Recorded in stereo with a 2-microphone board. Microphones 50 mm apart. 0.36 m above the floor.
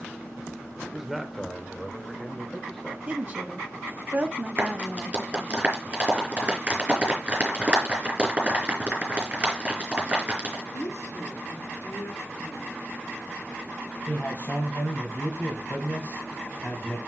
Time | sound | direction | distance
0.8 | a man speaking | 10° right (ahead or behind) | 1.2 m
3.1 | a woman speaking | 30° right (ahead or behind) | 1.7 m
4.6 | a clap | 30° right (ahead or behind) | 4.5 m
10.7 | a woman speaking | 75° left (ahead or behind) | 2.5 m
14.1 | a man speaking | 40° left (ahead or behind) | 2.5 m